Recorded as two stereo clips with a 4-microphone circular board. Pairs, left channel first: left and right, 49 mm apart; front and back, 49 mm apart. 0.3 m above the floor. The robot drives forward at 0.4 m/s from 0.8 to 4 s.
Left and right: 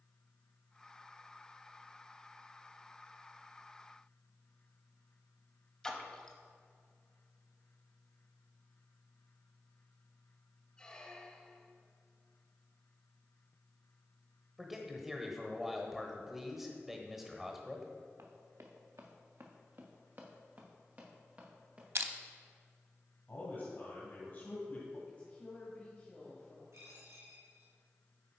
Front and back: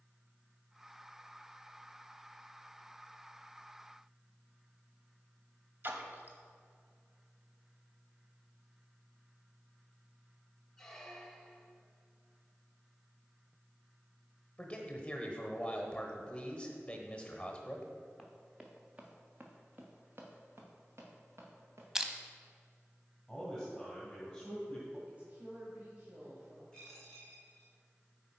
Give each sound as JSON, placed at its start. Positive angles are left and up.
{"t": 5.8, "sound": "a splash", "azimuth_deg": 160, "distance_m": 0.8}
{"t": 10.8, "sound": "a squeak", "azimuth_deg": 60, "distance_m": 0.8}
{"t": 14.6, "sound": "a man speaking", "azimuth_deg": -15, "distance_m": 1.0}
{"t": 18.2, "sound": "running footsteps", "azimuth_deg": -90, "distance_m": 1.4}
{"t": 21.9, "sound": "crushing", "azimuth_deg": -100, "distance_m": 0.6}
{"t": 23.3, "sound": "a man speaking", "azimuth_deg": 80, "distance_m": 1.9}
{"t": 25.1, "sound": "a woman speaking", "azimuth_deg": 135, "distance_m": 1.7}
{"t": 26.7, "sound": "a dropped coin", "azimuth_deg": -75, "distance_m": 2.5}